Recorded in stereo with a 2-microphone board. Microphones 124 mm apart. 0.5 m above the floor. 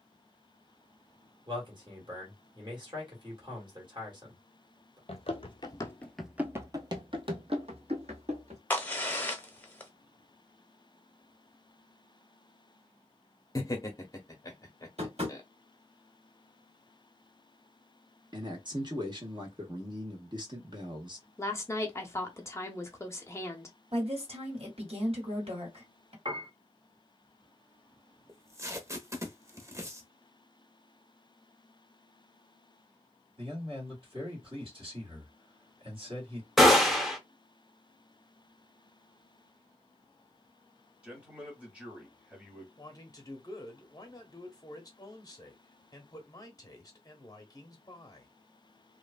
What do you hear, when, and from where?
1.5 s a man speaking: 40° right (ahead or behind), 1.5 m
5.1 s running footsteps: 55° left (ahead or behind), 0.8 m; by 8.6 s 65° right (ahead or behind), 1.5 m
8.7 s a crack: 15° left (ahead or behind), 0.7 m
13.6 s laughter: 30° left (ahead or behind), 0.8 m
15.0 s tapping: 55° right (ahead or behind), 1.8 m
18.3 s a man speaking: 35° right (ahead or behind), 1.0 m
21.4 s a woman speaking: 20° left (ahead or behind), 0.7 m
23.9 s a woman speaking: 55° right (ahead or behind), 1.6 m
26.2 s a piano: 45° right (ahead or behind), 0.9 m
28.3 s tape being pulled: 25° right (ahead or behind), 0.6 m
33.4 s a man speaking: 50° right (ahead or behind), 1.8 m
36.6 s a gunshot: centre (ahead or behind), 0.7 m
41.0 s a man speaking: 10° right (ahead or behind), 1.5 m
42.8 s a man speaking: 30° left (ahead or behind), 0.9 m